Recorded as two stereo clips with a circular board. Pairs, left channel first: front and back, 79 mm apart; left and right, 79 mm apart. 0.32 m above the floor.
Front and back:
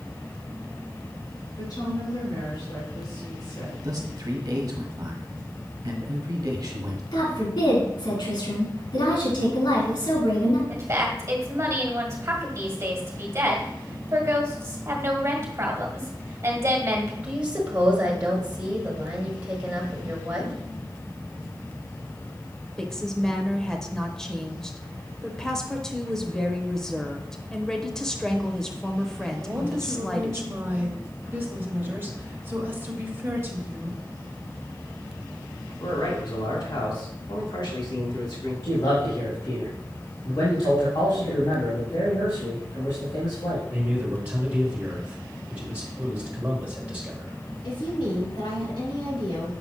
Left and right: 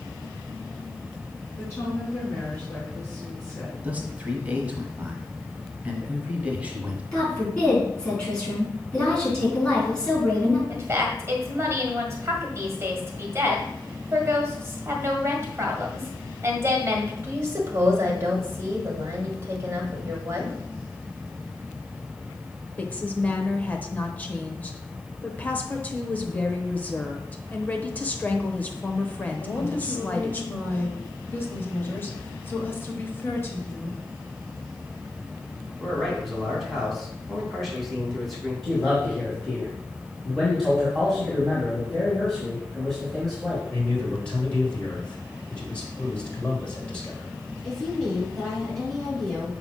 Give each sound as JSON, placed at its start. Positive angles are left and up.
{"t": 1.6, "sound": "a woman speaking", "azimuth_deg": 15, "distance_m": 3.5}
{"t": 3.8, "sound": "a man speaking", "azimuth_deg": -160, "distance_m": 1.5}
{"t": 7.1, "sound": "a woman speaking", "azimuth_deg": 10, "distance_m": 3.5}
{"t": 10.7, "sound": "a woman speaking", "azimuth_deg": -140, "distance_m": 1.7}
{"t": 17.2, "sound": "a woman speaking", "azimuth_deg": -115, "distance_m": 1.5}
{"t": 22.8, "sound": "a woman speaking", "azimuth_deg": 70, "distance_m": 0.9}
{"t": 29.4, "sound": "a woman speaking", "azimuth_deg": 135, "distance_m": 1.3}
{"t": 35.8, "sound": "a man speaking", "azimuth_deg": 0, "distance_m": 3.0}
{"t": 38.6, "sound": "a man speaking", "azimuth_deg": 0, "distance_m": 2.0}
{"t": 43.7, "sound": "a man speaking", "azimuth_deg": 140, "distance_m": 1.5}
{"t": 47.6, "sound": "a woman speaking", "azimuth_deg": 0, "distance_m": 3.0}